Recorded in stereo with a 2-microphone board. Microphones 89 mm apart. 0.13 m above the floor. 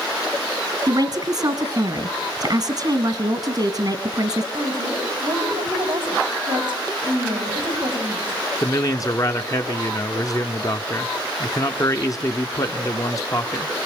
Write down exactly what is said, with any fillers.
He went to consult a fairy to ascertain what he ought to do to make the princess... The millions are rather heavy, you know, resumed the doctor, and cannot very easily be put into one's pocket.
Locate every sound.
0.9 s a man speaking: 40° right (ahead or behind), 1.4 m
4.5 s a woman speaking: 50° right (ahead or behind), 7.5 m
8.6 s a man speaking: 40° left (ahead or behind), 1.3 m